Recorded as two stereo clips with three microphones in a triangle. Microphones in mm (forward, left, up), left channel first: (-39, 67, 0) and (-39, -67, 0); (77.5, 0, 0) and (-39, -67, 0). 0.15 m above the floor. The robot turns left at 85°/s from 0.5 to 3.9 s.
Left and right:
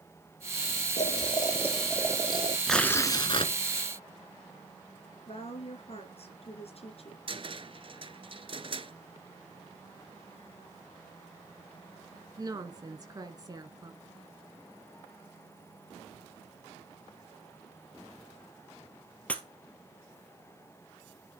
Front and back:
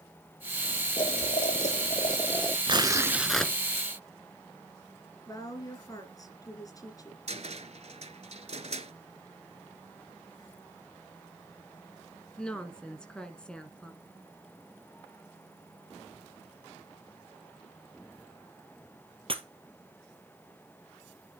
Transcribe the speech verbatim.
Bow your hearts to his teaching. Nonsense, cried Sandflot.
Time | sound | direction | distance
1.0 | boiling | 75° left | 0.8 m
2.7 | tearing paper | 175° left | 1.2 m
5.3 | a woman speaking | 85° left | 2.5 m
7.3 | a cupboard door | 130° right | 1.0 m
12.4 | a woman speaking | 50° right | 1.4 m
19.3 | breaking glass | 170° left | 1.6 m